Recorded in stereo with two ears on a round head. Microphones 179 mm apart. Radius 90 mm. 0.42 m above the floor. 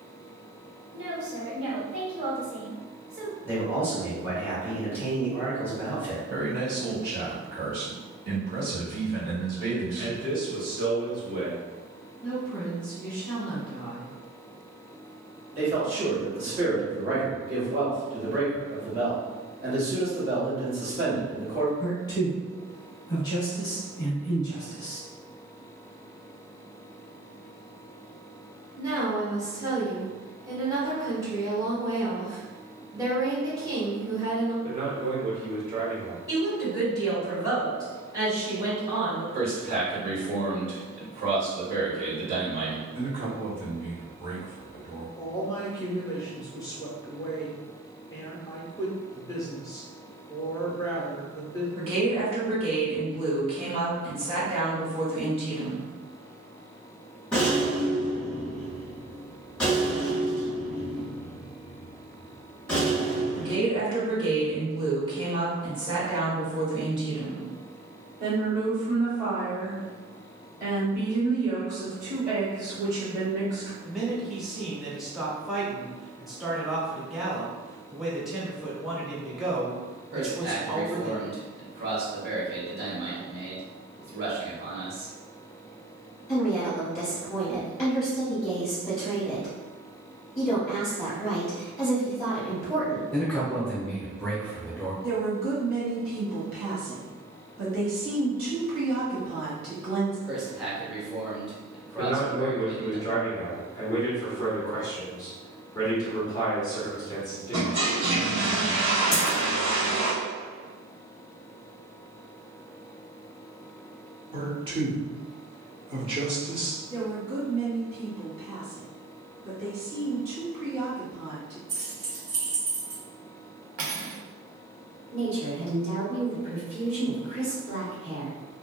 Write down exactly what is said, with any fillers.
No, sir, no. Thank you all the same. So... They will also be quite happy in obtaining the articles of outfit. Very nice old chap, Carson. Impressive even in his bathing suit. And this was Selwyn's way. No, Prince, you shall not die. They felt sure that the spirit of the writer would give wealth to the breaker of the bell, and as soon as the bell had been suspended in the court... Part two of Justice and Injustice. Now I must tell you, in another country a long way off, there reigned a king who had an... But not knowing what he was driving at. He looked a good deal provoked, as she went on. First the pack had reformed and crossed the barricade, the dynamite. Then a couple of them made a break for the door. All my accumulations were swept away, and I quit the business, or rather, the business. Brigade after brigade in blue came up and sat down before the Antietam. Brigade after brigade in blue came up and sat down before the Antietam. Then removed from the fire, and beating the yolks of two eggs which had been mixed. The minute he seen that he stopped fighting and started off at a gallop, the way the tenderfoot wanted him to go, which was reformed and crossed the barricade the dynamite made, was rushing upon us. Henrietta looked disappointed, and her steady gaze betrayed it. You don't ask that right, as if you thought it important. Then a couple of them made a break for the door. There were a good many people passing, but they seemed too preoccupied to glance. First pack had reformed. But not knowing what he was driving at, I waited for further questions, ready to reply as circumstances dictated. Part two of Justice. There were a good many people passing, but they seemed too preoccupied to... Nature had endowed me with a profusion of crisp black hair.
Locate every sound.
0.9 s a woman speaking: 35° right (ahead or behind), 1.1 m
3.4 s a man speaking: 10° right (ahead or behind), 1.2 m
6.3 s a man speaking: 50° right (ahead or behind), 1.8 m
10.0 s a man speaking: 60° right (ahead or behind), 1.7 m
12.2 s a woman speaking: 10° left (ahead or behind), 1.6 m
15.6 s a man speaking: 50° right (ahead or behind), 1.7 m
21.8 s a man speaking: 20° left (ahead or behind), 1.0 m
28.8 s a woman speaking: 20° right (ahead or behind), 0.9 m
34.6 s a man speaking: 30° right (ahead or behind), 0.9 m
36.3 s a woman speaking: 20° right (ahead or behind), 1.6 m
39.3 s a man speaking: 50° right (ahead or behind), 1.7 m
42.9 s a man speaking: 45° right (ahead or behind), 1.8 m
45.2 s a woman speaking: 20° left (ahead or behind), 0.7 m
51.8 s a woman speaking: 30° right (ahead or behind), 1.2 m
57.3 s a rattle: 5° left (ahead or behind), 1.2 m
63.4 s a woman speaking: 25° right (ahead or behind), 1.1 m
68.2 s a woman speaking: 40° right (ahead or behind), 1.1 m
73.8 s a man speaking: centre (ahead or behind), 0.8 m
80.1 s a man speaking: 50° right (ahead or behind), 1.2 m
86.3 s a woman speaking: 20° left (ahead or behind), 1.2 m
93.1 s a man speaking: 5° left (ahead or behind), 0.8 m
95.0 s a woman speaking: 50° right (ahead or behind), 1.8 m
100.3 s a man speaking: 5° right (ahead or behind), 0.8 m
102.0 s a man speaking: 20° left (ahead or behind), 1.2 m
107.5 s a toilet flushing: 65° right (ahead or behind), 1.9 m
109.1 s breaking glass: 20° left (ahead or behind), 0.8 m
114.3 s a man speaking: 25° right (ahead or behind), 0.8 m
116.9 s a woman speaking: 50° right (ahead or behind), 1.9 m
121.7 s keys jangling: 70° right (ahead or behind), 1.7 m
123.8 s cutlery clinking: 40° right (ahead or behind), 0.6 m
125.1 s a woman speaking: 35° right (ahead or behind), 1.4 m